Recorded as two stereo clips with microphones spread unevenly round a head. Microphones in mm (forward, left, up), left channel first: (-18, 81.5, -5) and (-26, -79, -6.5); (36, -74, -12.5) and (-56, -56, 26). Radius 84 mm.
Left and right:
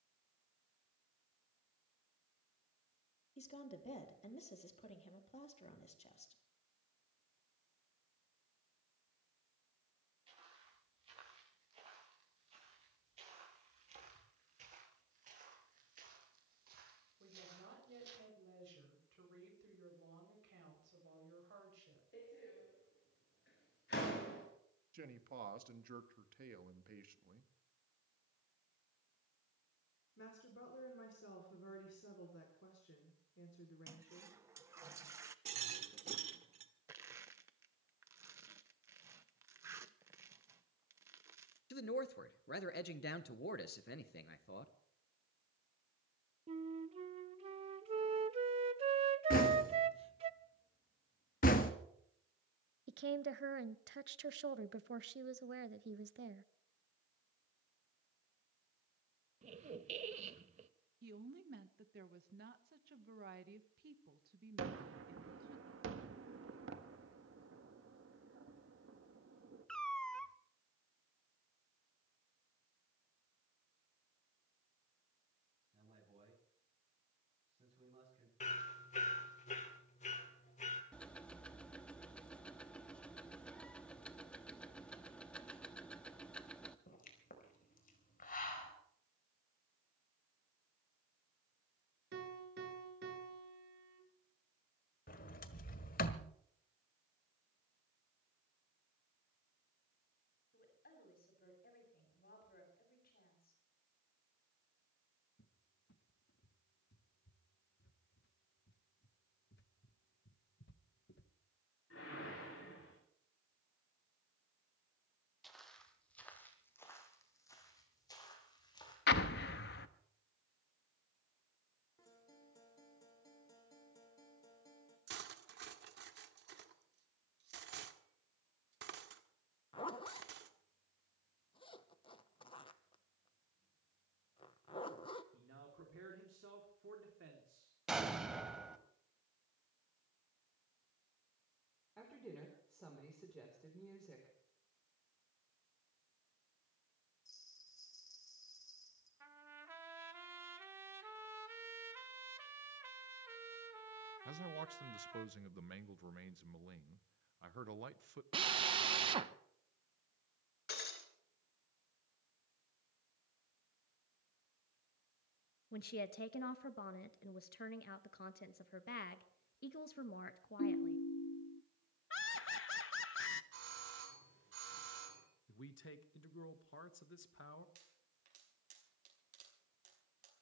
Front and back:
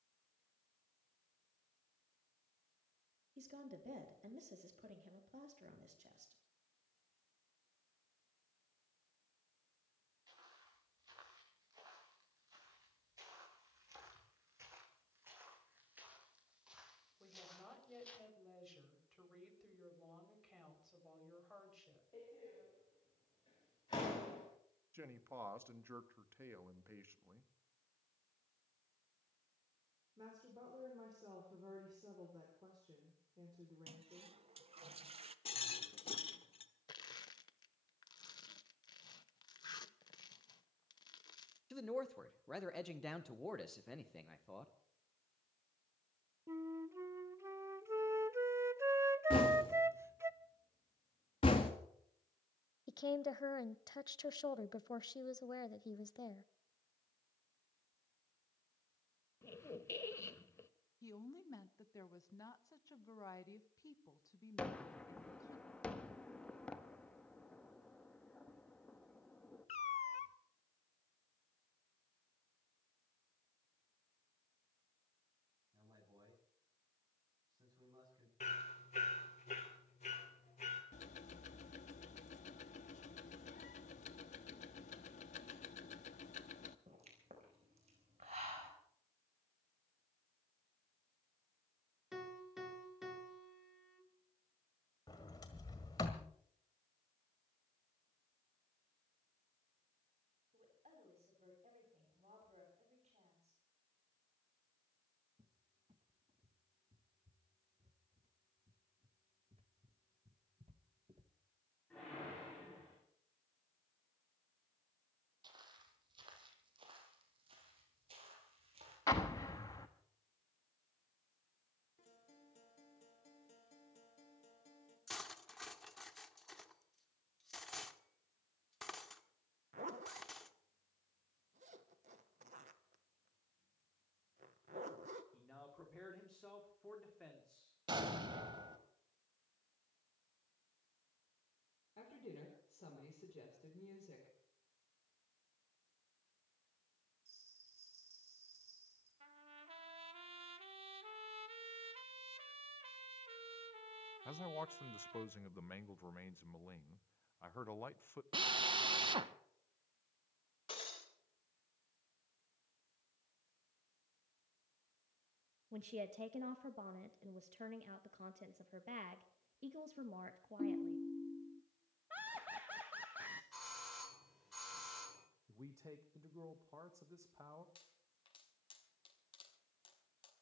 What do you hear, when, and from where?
3.4 s a woman speaking: 140° left, 3 m
10.3 s footsteps: 150° right, 9.5 m; by 18.2 s 95° right, 3 m
17.2 s a woman speaking: 105° right, 8 m
22.1 s a door slam: 55° left, 7.5 m
24.9 s a man speaking: 125° right, 1.6 m
30.2 s a woman speaking: 100° left, 3.5 m
33.9 s a toilet flushing: 165° right, 1.1 m
35.5 s a rattle: 40° right, 1.7 m
36.9 s crushing: 20° right, 0.8 m
41.7 s a man speaking: 65° left, 1.1 m
46.5 s a flute: 115° right, 0.7 m
49.3 s knocking: 45° left, 1.7 m
52.9 s a woman speaking: 60° right, 0.8 m
59.4 s a squeak: 90° right, 1.2 m
61.0 s a woman speaking: 55° right, 1.3 m
64.6 s a gunshot: 90° right, 1.8 m
69.7 s a cat meowing: 5° left, 0.6 m
75.7 s a man speaking: 145° right, 9.5 m
78.4 s hammering: 35° left, 2.5 m
80.9 s ticking: 5° left, 1.1 m
86.9 s a pop: 125° left, 4.5 m
92.1 s a piano: 110° right, 5.5 m
95.1 s a sliding door: 65° left, 1.5 m
100.5 s a woman speaking: 120° left, 9 m
105.4 s a cupboard door: 110° left, 1.2 m
111.9 s a whoosh: 75° left, 8.5 m
115.4 s footsteps: straight behind, 2.5 m; by 119.0 s 150° left, 4.5 m
119.1 s an explosion: 70° left, 1.0 m
122.0 s a guitar: 15° left, 3 m
125.1 s cutlery clinking: 105° right, 1.7 m
129.7 s a zipper: 145° left, 1.1 m
135.3 s a man speaking: 95° right, 3.5 m
137.9 s an explosion: straight behind, 2 m
142.0 s a woman speaking: straight ahead, 4 m
147.2 s a bell: 160° left, 6.5 m
149.2 s a trumpet: 165° right, 1.7 m
154.2 s a man speaking: 70° right, 0.8 m
158.3 s a drill: 150° right, 1.0 m
160.7 s breaking glass: 50° left, 3.5 m
165.7 s a woman speaking: 115° left, 1.3 m
170.6 s a ringtone: 85° left, 0.6 m
172.1 s laughter: 90° left, 0.9 m
173.5 s a doorbell: 100° right, 6 m
175.5 s a man speaking: 90° left, 1.4 m
177.8 s a pop: 45° right, 5 m